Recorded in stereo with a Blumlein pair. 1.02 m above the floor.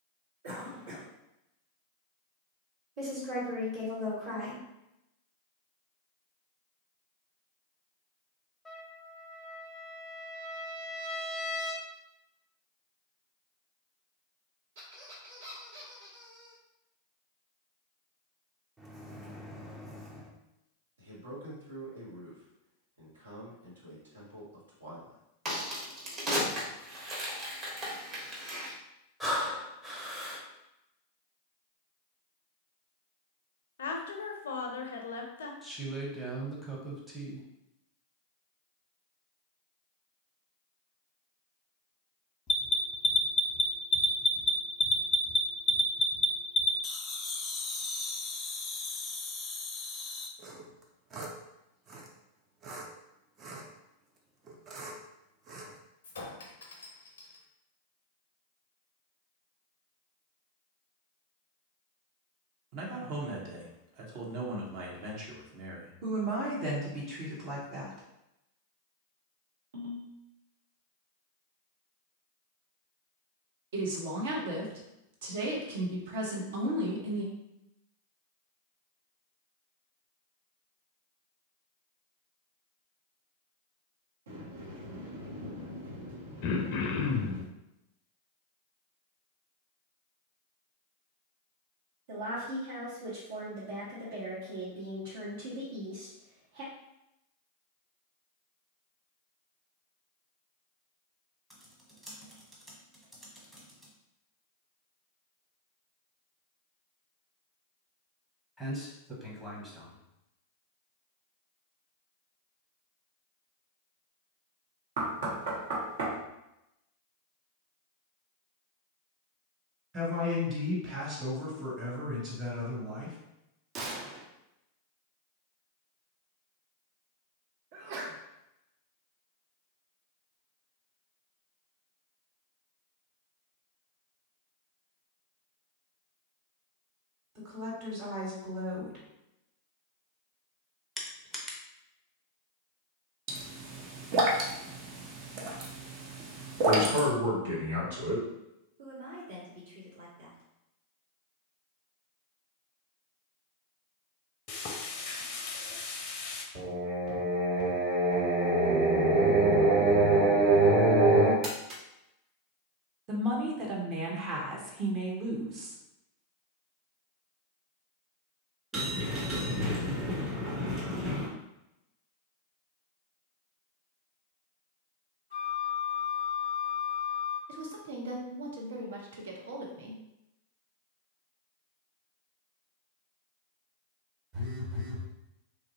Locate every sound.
0.4 s a cough: 60° right, 1.3 m
3.0 s a woman speaking: 35° right, 1.4 m
8.7 s a trumpet: 5° left, 0.7 m
14.8 s a squeak: 60° right, 1.3 m
18.8 s a microwave: 10° right, 0.5 m
21.0 s a man speaking: 70° right, 1.0 m
25.4 s a crack: 30° right, 1.0 m
29.2 s breathing: 10° right, 0.8 m
33.8 s a woman speaking: 65° left, 0.5 m
35.6 s a woman speaking: 5° right, 0.9 m
42.5 s an alarm: 30° left, 0.7 m
46.8 s laughter: 15° left, 0.6 m
50.4 s sawing: 30° right, 0.5 m
56.0 s a clink: 65° left, 0.6 m
62.7 s a man speaking: 45° right, 0.9 m
66.0 s a woman speaking: 40° right, 0.9 m
69.7 s a ringtone: 65° right, 1.0 m
73.7 s a woman speaking: 55° right, 0.9 m
84.3 s a sliding door: 65° right, 0.8 m
86.4 s throat clearing: 45° left, 0.5 m
92.1 s a woman speaking: 50° right, 0.8 m
101.5 s typing on a keyboard: 10° right, 1.0 m
108.6 s a man speaking: 10° right, 1.0 m
115.0 s knocking: 55° right, 0.8 m
119.9 s a man speaking: 25° right, 1.6 m
123.8 s a gunshot: 30° right, 0.5 m
127.7 s a sneeze: 45° right, 0.7 m
137.3 s a woman speaking: 45° right, 1.5 m
141.0 s crushing: 5° left, 0.6 m
143.3 s a pop: 40° right, 0.6 m
146.7 s a man speaking: 65° right, 1.5 m
148.8 s a woman speaking: 60° right, 1.3 m
154.5 s frying: 40° left, 0.6 m
156.5 s singing: 60° right, 1.3 m
161.4 s crumpling: 35° right, 1.0 m
163.1 s a woman speaking: 35° right, 0.9 m
168.7 s a bell: 20° right, 1.4 m
175.3 s a flute: 60° right, 1.5 m
177.5 s a woman speaking: 60° right, 0.6 m
184.3 s a phone buzzing: 35° right, 1.2 m